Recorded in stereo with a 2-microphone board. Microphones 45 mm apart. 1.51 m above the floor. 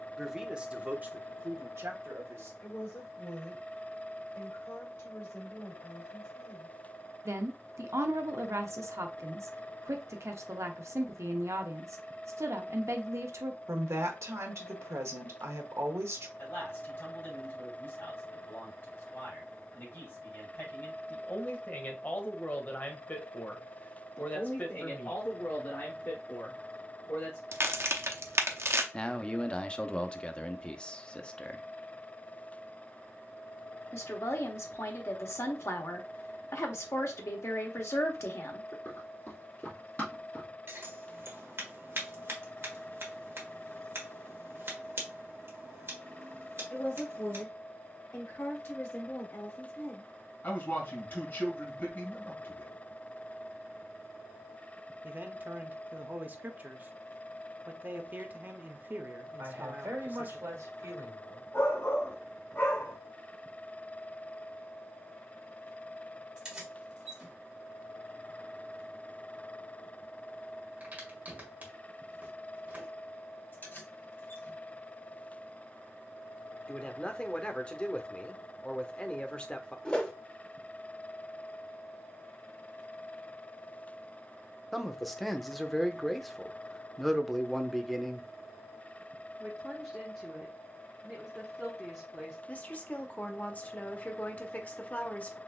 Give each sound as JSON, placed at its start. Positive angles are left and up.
{"t": 0.2, "sound": "a man speaking", "side_deg": -5, "distance_m": 0.9}
{"t": 2.6, "sound": "a woman speaking", "side_deg": 70, "distance_m": 1.8}
{"t": 7.2, "sound": "a woman speaking", "side_deg": -75, "distance_m": 0.7}
{"t": 13.7, "sound": "a woman speaking", "side_deg": -70, "distance_m": 0.8}
{"t": 16.4, "sound": "a man speaking", "side_deg": 50, "distance_m": 2.5}
{"t": 21.1, "sound": "a man speaking", "side_deg": 35, "distance_m": 1.0}
{"t": 24.2, "sound": "a man speaking", "side_deg": 60, "distance_m": 1.0}
{"t": 27.5, "sound": "a crack", "side_deg": -60, "distance_m": 0.6}
{"t": 28.9, "sound": "a man speaking", "side_deg": 20, "distance_m": 0.5}
{"t": 33.9, "sound": "a woman speaking", "side_deg": 70, "distance_m": 1.0}
{"t": 38.9, "sound": "running footsteps", "side_deg": 50, "distance_m": 2.0}
{"t": 40.7, "sound": "scissors", "side_deg": -50, "distance_m": 1.3}
{"t": 46.7, "sound": "a woman speaking", "side_deg": 65, "distance_m": 1.2}
{"t": 50.4, "sound": "a man speaking", "side_deg": 45, "distance_m": 1.9}
{"t": 55.0, "sound": "a man speaking", "side_deg": -40, "distance_m": 0.7}
{"t": 59.4, "sound": "a man speaking", "side_deg": -85, "distance_m": 1.5}
{"t": 61.5, "sound": "a shout", "side_deg": 50, "distance_m": 1.1}
{"t": 66.4, "sound": "keys jangling", "side_deg": -15, "distance_m": 2.5}
{"t": 70.8, "sound": "a crack", "side_deg": -35, "distance_m": 1.7}
{"t": 73.5, "sound": "keys jangling", "side_deg": 45, "distance_m": 2.5}
{"t": 76.7, "sound": "a man speaking", "side_deg": 20, "distance_m": 0.7}
{"t": 79.8, "sound": "a whoosh", "side_deg": 25, "distance_m": 0.8}
{"t": 84.7, "sound": "a man speaking", "side_deg": 5, "distance_m": 0.6}
{"t": 89.4, "sound": "a woman speaking", "side_deg": -5, "distance_m": 1.2}
{"t": 92.5, "sound": "a woman speaking", "side_deg": 30, "distance_m": 0.8}